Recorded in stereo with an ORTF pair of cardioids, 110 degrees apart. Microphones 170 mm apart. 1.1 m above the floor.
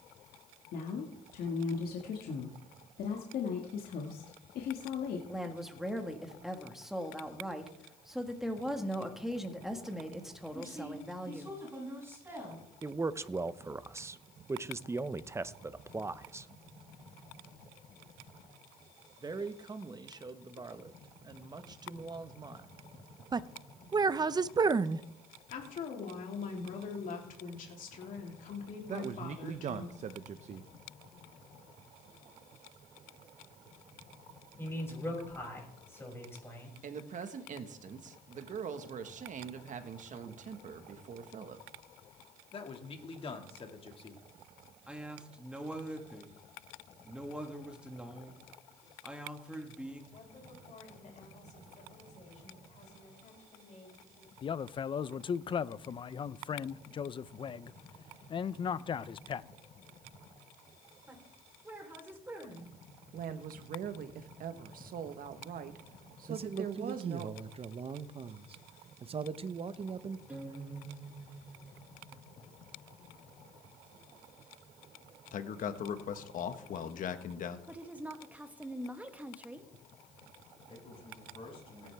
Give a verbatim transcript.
Now, join me on Mister Tristram, then ask the knight his host if he saw late. Land was rarely, if ever, sold outright, so that there was no occasion to estimate its total see, selling value. Sort of under a spell. It works well for us, which is the only test that applies. Very comely showed the varlet, and much to Mual's mind. But warehouses burn. After a while, my brother left Winchester and accompanied my father. That was neatly done, said the gypsy. He means rook pie, Sylvie explained. In the present instance, the girls were ashamed of having shown temper before Philip. That was neatly done, said the gypsy. I asked no other thing. No other was denied. I offered being... The other fellows were too clever for my young friend, Joseph Wegg, and knocked out his patent. But warehouses burn. Land was rarely, if ever, sold outright, so that there was no... After a long pause, and saw the two walking up and... Tiger got the request off while Jack and Death... But it is not the custom in my country. It was the first to make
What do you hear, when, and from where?
0.7 s a woman speaking: 65° left, 1.9 m
5.3 s a woman speaking: straight ahead, 1.7 m
10.5 s a woman speaking: 15° right, 8 m
12.8 s a man speaking: 15° right, 0.6 m
19.2 s a man speaking: 25° right, 1.1 m
23.3 s a woman speaking: 25° right, 0.5 m
25.5 s a woman speaking: 55° left, 3 m
28.9 s a man speaking: 45° right, 0.7 m
34.6 s a man speaking: 15° left, 6.5 m
36.8 s a woman speaking: 50° right, 1.4 m
42.5 s a man speaking: 35° left, 2 m
44.9 s a man speaking: 5° right, 2 m
50.1 s a woman speaking: 45° left, 9 m
54.4 s a man speaking: 30° left, 0.5 m
61.1 s a woman speaking: 10° right, 4 m
63.1 s a woman speaking: 55° right, 1.2 m
66.3 s a man speaking: 35° right, 0.9 m
70.3 s a guitar: 10° right, 7 m
75.3 s a man speaking: 55° left, 1.3 m
77.7 s a woman speaking: 10° right, 1.3 m
80.7 s a man speaking: 35° left, 7 m